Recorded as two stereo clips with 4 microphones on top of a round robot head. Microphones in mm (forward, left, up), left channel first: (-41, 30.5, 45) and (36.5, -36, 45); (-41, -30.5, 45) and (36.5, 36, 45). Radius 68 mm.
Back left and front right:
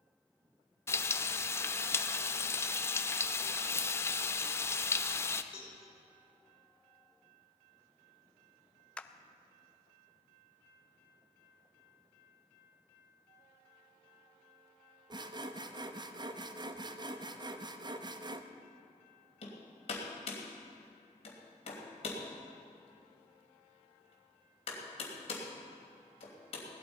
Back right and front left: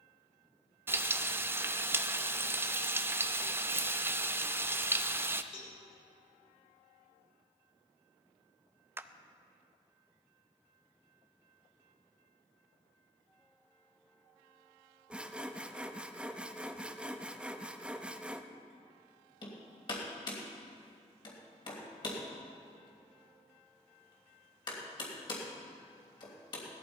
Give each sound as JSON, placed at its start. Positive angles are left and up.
{"t": 0.9, "sound": "frying", "azimuth_deg": 90, "distance_m": 0.8}
{"t": 5.5, "sound": "a cowbell", "azimuth_deg": -170, "distance_m": 5.5}
{"t": 9.0, "sound": "a clap", "azimuth_deg": 75, "distance_m": 0.6}
{"t": 15.1, "sound": "sawing", "azimuth_deg": -35, "distance_m": 0.8}
{"t": 19.4, "sound": "hammering", "azimuth_deg": 175, "distance_m": 3.0}